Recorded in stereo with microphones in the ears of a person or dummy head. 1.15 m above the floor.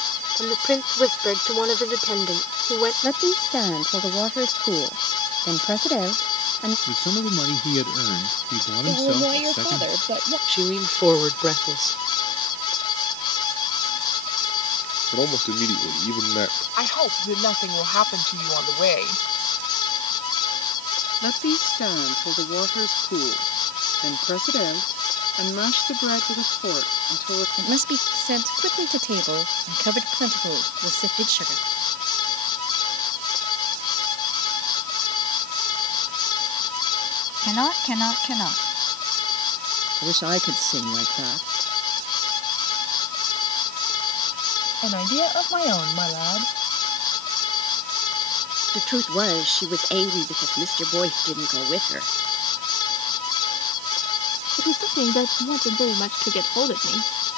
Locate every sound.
0.4 s a woman speaking: 5° left (ahead or behind)
3.0 s a woman speaking: 5° left (ahead or behind)
6.9 s a man speaking: 35° left (ahead or behind)
8.9 s a woman speaking: 35° right (ahead or behind)
10.5 s a woman speaking: centre (ahead or behind)
15.1 s a man speaking: 40° left (ahead or behind)
16.8 s a woman speaking: 70° left (ahead or behind)
21.2 s a woman speaking: 50° left (ahead or behind)
27.6 s a woman speaking: 60° right (ahead or behind)
37.4 s a woman speaking: 10° left (ahead or behind)
40.0 s a woman speaking: 25° right (ahead or behind)
44.8 s a woman speaking: 35° left (ahead or behind)
48.7 s a woman speaking: 5° right (ahead or behind)
54.6 s a woman speaking: 40° left (ahead or behind)